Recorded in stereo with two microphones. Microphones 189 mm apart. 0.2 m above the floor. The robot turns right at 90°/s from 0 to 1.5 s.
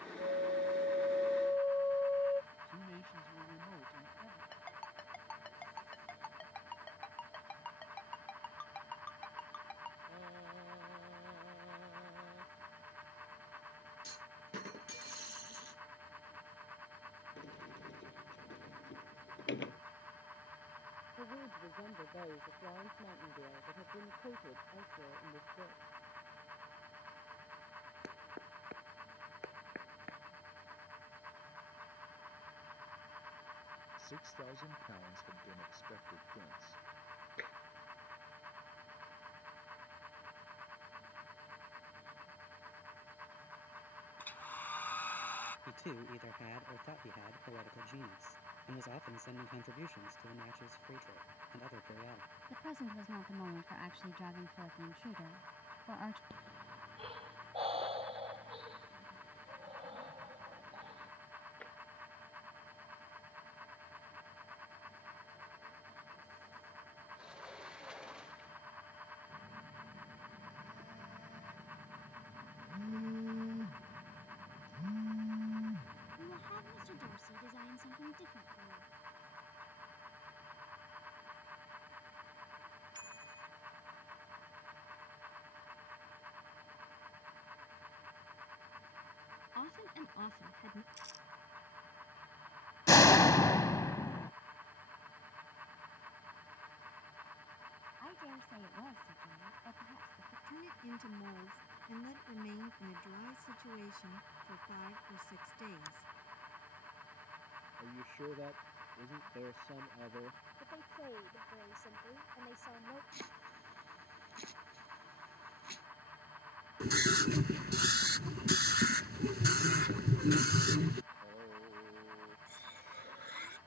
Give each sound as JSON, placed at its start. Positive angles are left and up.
{"t": 0.2, "sound": "a flute", "azimuth_deg": -110}
{"t": 2.5, "sound": "a man speaking", "side_deg": 5}
{"t": 4.5, "sound": "a ringtone", "side_deg": 10}
{"t": 10.1, "sound": "singing", "side_deg": -75}
{"t": 14.0, "sound": "a clunk", "side_deg": -55}
{"t": 17.4, "sound": "a sliding door", "side_deg": 80}
{"t": 21.2, "sound": "a woman speaking", "side_deg": 20}
{"t": 28.0, "sound": "knocking", "side_deg": -65}
{"t": 34.0, "sound": "a man speaking", "side_deg": 20}
{"t": 37.4, "sound": "tapping", "side_deg": 60}
{"t": 44.2, "sound": "a hair dryer", "side_deg": 10}
{"t": 45.7, "sound": "a man speaking", "side_deg": 35}
{"t": 52.5, "sound": "a woman speaking", "side_deg": -5}
{"t": 56.3, "sound": "breathing", "side_deg": -30}
{"t": 61.6, "sound": "tapping", "side_deg": 10}
{"t": 67.2, "sound": "a sliding door", "side_deg": -5}
{"t": 69.3, "sound": "a phone buzzing", "side_deg": -40}
{"t": 76.2, "sound": "a woman speaking", "side_deg": 30}
{"t": 83.0, "sound": "a bicycle bell", "side_deg": -20}
{"t": 89.5, "sound": "a woman speaking", "side_deg": 45}
{"t": 90.9, "sound": "crumpling", "side_deg": -65}
{"t": 92.9, "sound": "a door slam", "side_deg": 15}
{"t": 98.0, "sound": "a woman speaking", "side_deg": 10}
{"t": 100.5, "sound": "a woman speaking", "side_deg": 50}
{"t": 105.8, "sound": "a finger snap", "side_deg": 15}
{"t": 107.8, "sound": "a man speaking", "side_deg": -40}
{"t": 110.6, "sound": "a woman speaking", "side_deg": 15}
{"t": 113.1, "sound": "chopping", "side_deg": -55}
{"t": 116.8, "sound": "a scream", "side_deg": -60}
{"t": 121.1, "sound": "singing", "side_deg": -50}
{"t": 122.5, "sound": "cutlery clinking", "side_deg": -60}